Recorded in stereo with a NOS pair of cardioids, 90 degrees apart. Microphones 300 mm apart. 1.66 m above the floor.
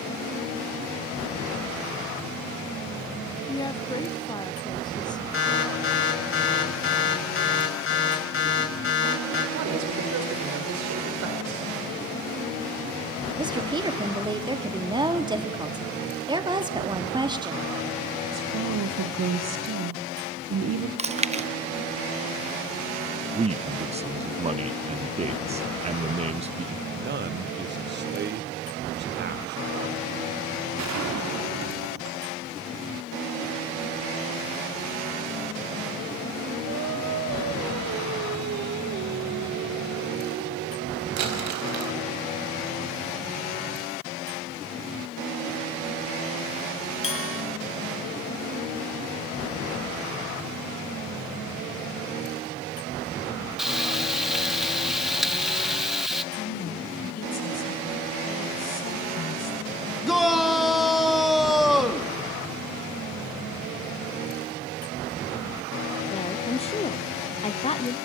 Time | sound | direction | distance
3.5 | a woman speaking | 15° left | 0.8 m
5.3 | an alarm | 45° left | 6 m
9.5 | a man speaking | 65° right | 5.5 m
13.4 | a woman speaking | 15° right | 4 m
18.3 | a woman speaking | 60° right | 1.4 m
21.0 | chewing | 20° right | 1.0 m
23.4 | a man speaking | 20° right | 0.6 m
26.9 | a man speaking | 35° right | 1.0 m
30.8 | a gunshot | 65° right | 3.5 m
36.6 | singing | 65° right | 2.5 m
41.2 | crumpling | 70° right | 4 m
47.0 | a bell | 45° left | 3 m
53.6 | frying | straight ahead | 0.9 m
56.3 | a woman speaking | 55° left | 9.5 m
60.0 | a shout | straight ahead | 4 m
66.1 | a woman speaking | 20° left | 1.0 m